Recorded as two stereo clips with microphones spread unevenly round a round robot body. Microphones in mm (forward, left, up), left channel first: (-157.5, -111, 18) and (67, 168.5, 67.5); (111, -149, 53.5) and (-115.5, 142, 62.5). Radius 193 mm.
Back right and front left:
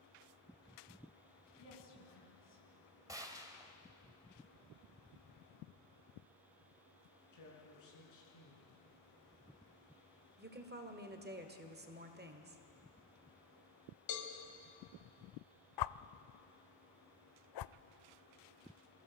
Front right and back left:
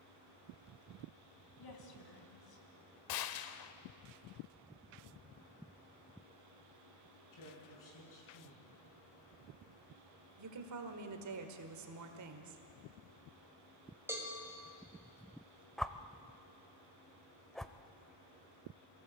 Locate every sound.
1.6 s a woman speaking: 75° right, 4 m
3.1 s a gunshot: 35° right, 0.9 m
7.3 s a man speaking: 90° right, 6.5 m
10.4 s a woman speaking: 115° left, 1.8 m
14.1 s a cowbell: 150° right, 3 m
15.8 s a whoosh: 140° right, 0.6 m